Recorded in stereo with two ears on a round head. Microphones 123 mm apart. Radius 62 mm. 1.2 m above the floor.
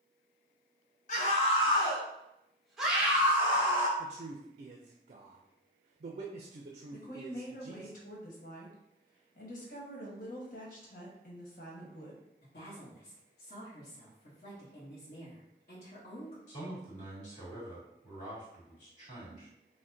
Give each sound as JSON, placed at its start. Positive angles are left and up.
{"t": 1.1, "sound": "a scream", "side_deg": 60, "distance_m": 1.2}
{"t": 4.0, "sound": "a man speaking", "side_deg": -50, "distance_m": 0.5}
{"t": 6.9, "sound": "a woman speaking", "side_deg": 65, "distance_m": 1.3}
{"t": 12.4, "sound": "a woman speaking", "side_deg": 60, "distance_m": 1.1}
{"t": 16.5, "sound": "a man speaking", "side_deg": 50, "distance_m": 2.0}